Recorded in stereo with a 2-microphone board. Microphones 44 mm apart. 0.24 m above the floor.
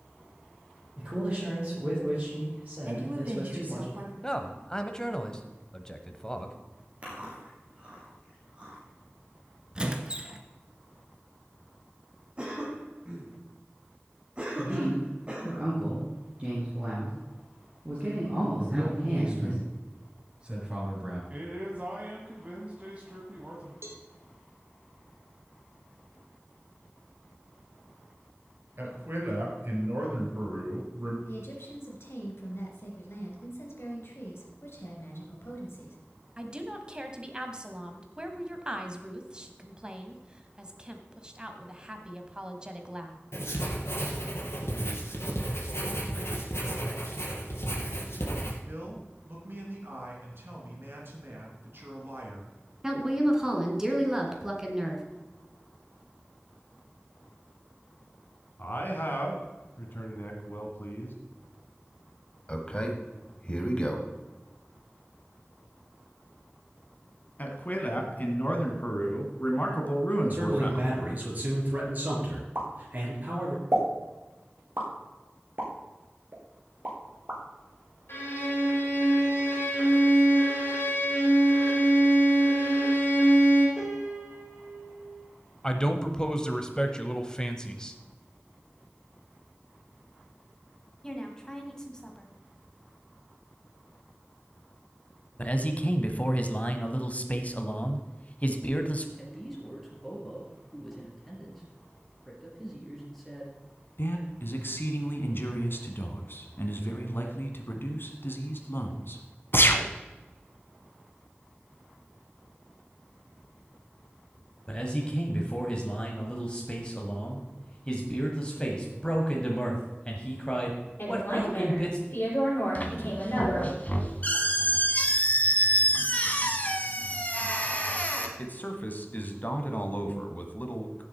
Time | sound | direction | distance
1.0 | a man speaking | 30° right (ahead or behind) | 6.5 m
2.9 | a woman speaking | 45° right (ahead or behind) | 1.6 m
4.2 | a man speaking | 15° left (ahead or behind) | 1.1 m
7.0 | chewing | 25° right (ahead or behind) | 5 m
9.8 | a squeak | 20° right (ahead or behind) | 1.1 m
12.4 | a cough | 25° right (ahead or behind) | 1.7 m
14.6 | a man speaking | 30° right (ahead or behind) | 3.5 m
18.6 | a man speaking | 20° right (ahead or behind) | 5 m
21.3 | a man speaking | 30° right (ahead or behind) | 1.8 m
23.8 | a cowbell | 85° right | 2 m
28.8 | a man speaking | 60° right (ahead or behind) | 4 m
31.3 | a woman speaking | 70° left (ahead or behind) | 3.5 m
36.4 | a woman speaking | 20° right (ahead or behind) | 1.5 m
43.3 | writing | 70° left (ahead or behind) | 3 m
48.7 | a man speaking | 60° right (ahead or behind) | 3.5 m
52.8 | a woman speaking | 10° right (ahead or behind) | 2.5 m
58.6 | a man speaking | 55° left (ahead or behind) | 2.5 m
62.5 | a man speaking | 25° left (ahead or behind) | 1.6 m
67.4 | a man speaking | 40° left (ahead or behind) | 2 m
70.3 | a man speaking | 40° right (ahead or behind) | 5 m
72.5 | a pop | 50° right (ahead or behind) | 4 m
78.1 | a violin | 60° left (ahead or behind) | 5.5 m
83.8 | a piano | 15° right (ahead or behind) | 5.5 m
85.6 | a man speaking | 20° left (ahead or behind) | 1.1 m
91.0 | a woman speaking | 15° left (ahead or behind) | 1.9 m
95.4 | a man speaking | 35° left (ahead or behind) | 1.2 m
99.2 | a man speaking | centre (ahead or behind) | 4 m
104.0 | a man speaking | 55° left (ahead or behind) | 1.8 m
109.5 | a gunshot | 60° left (ahead or behind) | 1.1 m
114.7 | a man speaking | 25° left (ahead or behind) | 1.7 m
121.0 | a woman speaking | 55° left (ahead or behind) | 5.5 m
122.8 | a squeak | 40° left (ahead or behind) | 1.5 m
128.4 | a man speaking | 45° left (ahead or behind) | 1.5 m